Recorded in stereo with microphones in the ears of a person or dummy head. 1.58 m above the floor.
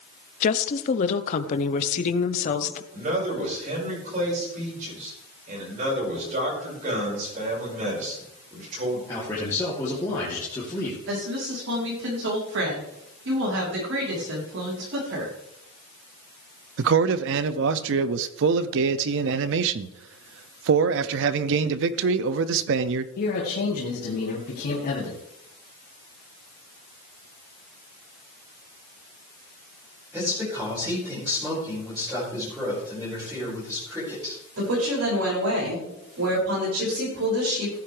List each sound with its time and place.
0.4 s a woman speaking: 40° left (ahead or behind), 0.8 m
2.9 s a man speaking: 45° right (ahead or behind), 5.5 m
9.1 s a man speaking: 15° left (ahead or behind), 3 m
11.1 s a woman speaking: 70° right (ahead or behind), 3.5 m
16.8 s a man speaking: 70° right (ahead or behind), 0.5 m
23.2 s a man speaking: 55° left (ahead or behind), 1.9 m
30.1 s a man speaking: 10° right (ahead or behind), 5.5 m
34.6 s a woman speaking: 85° right, 6 m